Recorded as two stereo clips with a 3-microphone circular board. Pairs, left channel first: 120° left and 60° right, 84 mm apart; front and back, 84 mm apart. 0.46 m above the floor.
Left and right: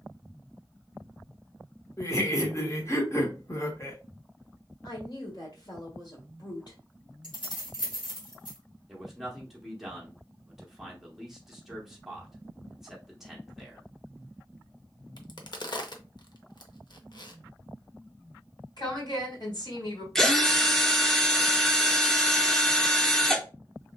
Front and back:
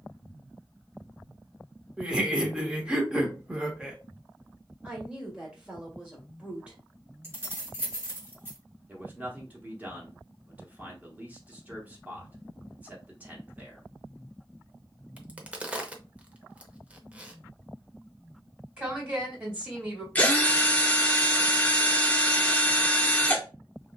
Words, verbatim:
I knew that fellow was a brute. There was nothing to be done but to find the least disturbed spot and set the tent there. Come again and see me before...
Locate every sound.
2.0 s laughter: 110° left, 0.9 m
4.8 s a woman speaking: 105° left, 1.6 m
7.2 s keys jangling: 120° left, 1.5 m
8.9 s a man speaking: 145° right, 0.9 m
15.2 s a crack: 110° left, 0.6 m
18.8 s a woman speaking: 115° left, 2.5 m
20.1 s a drill: 45° left, 0.6 m